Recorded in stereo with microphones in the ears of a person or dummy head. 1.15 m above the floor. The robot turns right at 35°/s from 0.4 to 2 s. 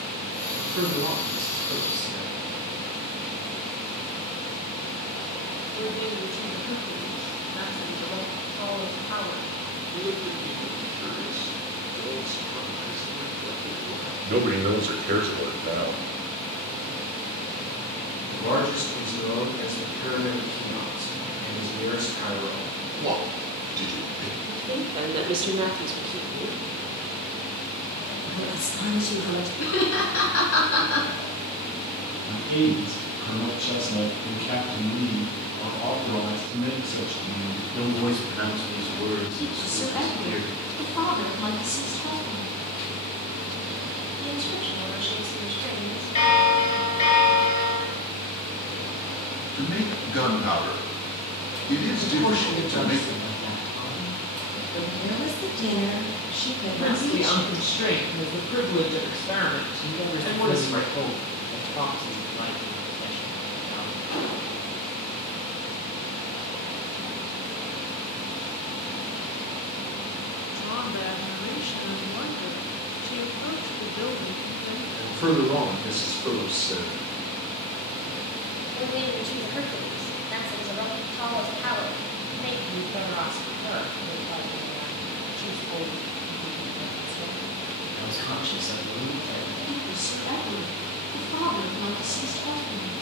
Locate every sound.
0.5 s a man speaking: 75° right, 0.9 m; by 2.3 s 25° right, 0.9 m
5.7 s a woman speaking: 20° left (ahead or behind), 0.9 m
9.9 s a man speaking: 15° right (ahead or behind), 0.6 m
14.2 s a man speaking: 45° right (ahead or behind), 0.6 m
18.3 s a man speaking: 45° left (ahead or behind), 1.7 m
23.0 s a man speaking: 20° right (ahead or behind), 0.7 m
24.5 s a woman speaking: 30° right (ahead or behind), 0.5 m
28.2 s a woman speaking: 75° left (ahead or behind), 1.1 m
29.6 s laughter: 70° left (ahead or behind), 0.9 m
32.2 s a man speaking: 30° left (ahead or behind), 1.9 m
37.7 s a man speaking: centre (ahead or behind), 1.2 m
39.4 s a woman speaking: 15° left (ahead or behind), 0.8 m
44.2 s a woman speaking: 20° right (ahead or behind), 1.5 m
46.1 s a bell: 25° left (ahead or behind), 0.7 m
49.5 s a man speaking: 55° left (ahead or behind), 1.0 m
52.0 s a woman speaking: 55° left (ahead or behind), 1.2 m
55.0 s a woman speaking: 65° left (ahead or behind), 1.5 m
56.8 s a woman speaking: 20° left (ahead or behind), 0.6 m
59.8 s a man speaking: 30° left (ahead or behind), 0.6 m
64.1 s an explosion: 50° left (ahead or behind), 1.2 m
70.5 s a woman speaking: 70° left (ahead or behind), 0.5 m
75.0 s a man speaking: 10° right (ahead or behind), 1.0 m
78.8 s a woman speaking: centre (ahead or behind), 0.8 m
82.7 s a woman speaking: 35° right (ahead or behind), 0.7 m
88.0 s a man speaking: 40° left (ahead or behind), 1.6 m
89.7 s a woman speaking: 50° left (ahead or behind), 1.4 m